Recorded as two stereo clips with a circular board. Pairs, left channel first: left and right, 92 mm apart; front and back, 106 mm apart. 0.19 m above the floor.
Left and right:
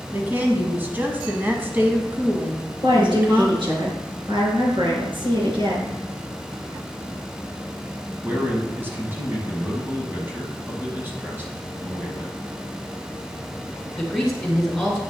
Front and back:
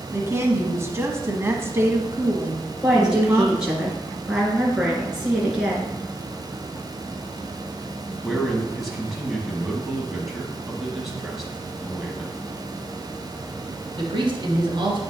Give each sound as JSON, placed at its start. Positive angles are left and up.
{"t": 0.1, "sound": "a woman speaking", "azimuth_deg": -140, "distance_m": 1.1}
{"t": 2.8, "sound": "a woman speaking", "azimuth_deg": -95, "distance_m": 2.5}
{"t": 8.2, "sound": "a man speaking", "azimuth_deg": -90, "distance_m": 1.3}
{"t": 14.0, "sound": "a man speaking", "azimuth_deg": 180, "distance_m": 2.0}